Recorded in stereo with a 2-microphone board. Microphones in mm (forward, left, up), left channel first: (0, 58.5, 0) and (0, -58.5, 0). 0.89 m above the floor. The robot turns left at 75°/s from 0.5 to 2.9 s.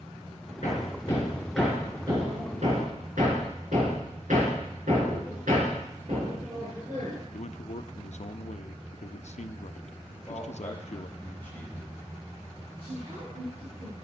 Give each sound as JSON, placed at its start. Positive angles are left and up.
{"t": 0.6, "sound": "hammering", "side_deg": 75, "distance_m": 5.5}
{"t": 7.3, "sound": "a man speaking", "side_deg": 65, "distance_m": 0.7}
{"t": 10.1, "sound": "a man speaking", "side_deg": 15, "distance_m": 4.0}
{"t": 12.8, "sound": "a woman speaking", "side_deg": -45, "distance_m": 5.5}